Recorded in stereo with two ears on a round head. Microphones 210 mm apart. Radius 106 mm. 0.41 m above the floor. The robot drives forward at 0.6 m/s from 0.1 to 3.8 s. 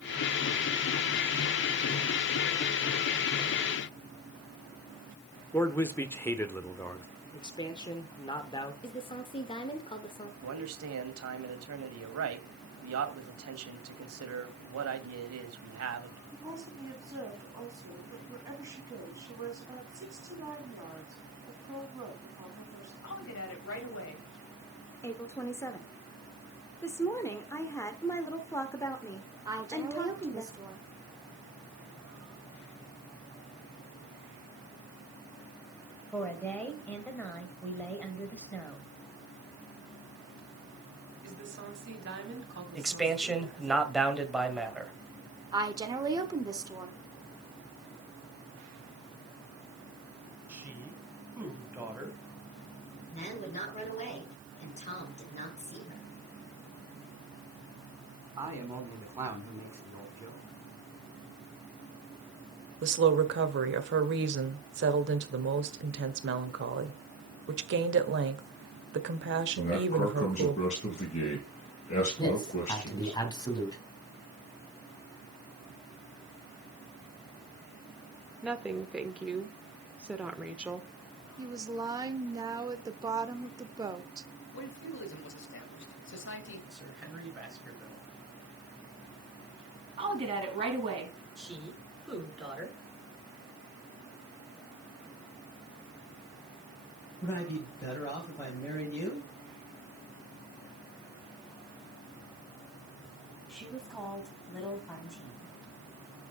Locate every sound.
5.5 s a man speaking: 10° left (ahead or behind), 0.9 m
7.3 s a man speaking: 20° left (ahead or behind), 0.9 m
8.8 s a woman speaking: 20° left (ahead or behind), 0.9 m
10.4 s a man speaking: 65° right (ahead or behind), 1.8 m
16.3 s a woman speaking: 15° right (ahead or behind), 4 m
23.0 s a woman speaking: 60° left (ahead or behind), 2.5 m
25.0 s a woman speaking: 10° left (ahead or behind), 1.2 m
29.4 s a woman speaking: 15° right (ahead or behind), 1.0 m
36.1 s a woman speaking: 5° left (ahead or behind), 1.6 m
41.2 s a woman speaking: 50° right (ahead or behind), 3 m
42.8 s a man speaking: centre (ahead or behind), 2.0 m
45.5 s a woman speaking: 15° right (ahead or behind), 1.3 m
50.5 s a woman speaking: 10° right (ahead or behind), 2 m
53.1 s a woman speaking: 30° left (ahead or behind), 6 m
58.4 s a man speaking: 10° right (ahead or behind), 3.5 m
62.8 s a woman speaking: 50° right (ahead or behind), 1.3 m
69.6 s a man speaking: 35° left (ahead or behind), 3.5 m
72.2 s a man speaking: 20° left (ahead or behind), 2.5 m
78.4 s a woman speaking: 5° right (ahead or behind), 0.8 m
81.4 s a woman speaking: 15° right (ahead or behind), 0.9 m
84.5 s a man speaking: 55° left (ahead or behind), 2 m
86.7 s a man speaking: centre (ahead or behind), 6.5 m
90.0 s a woman speaking: 25° right (ahead or behind), 4 m
91.4 s a woman speaking: centre (ahead or behind), 5.5 m
97.2 s a man speaking: 10° left (ahead or behind), 3 m
103.5 s a woman speaking: centre (ahead or behind), 2.5 m